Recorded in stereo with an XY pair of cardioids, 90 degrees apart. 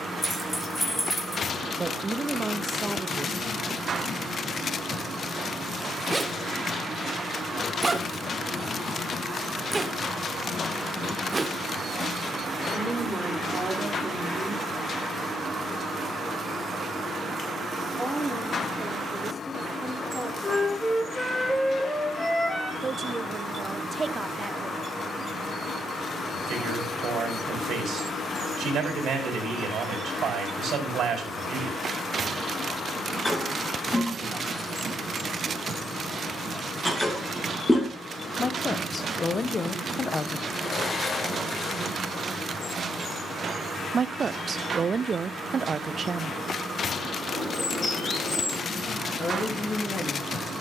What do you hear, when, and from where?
0.2 s keys jangling: 15° left, 2.5 m; by 1.4 s 10° right, 4 m
1.8 s a woman speaking: 25° right, 0.9 m
6.1 s a zipper: 25° right, 1.3 m
12.7 s a woman speaking: 25° right, 4 m
18.0 s a woman speaking: 5° right, 4 m
20.4 s a flute: 5° left, 4 m
22.8 s a woman speaking: 35° right, 0.7 m
26.3 s a man speaking: 65° right, 4 m
33.2 s a toilet flushing: 15° left, 3 m
38.4 s a woman speaking: 35° left, 1.4 m
40.5 s a sliding door: 45° left, 1.7 m
43.9 s a woman speaking: 45° right, 0.5 m
47.3 s a bird: 45° left, 5 m
49.2 s a woman speaking: 35° left, 5 m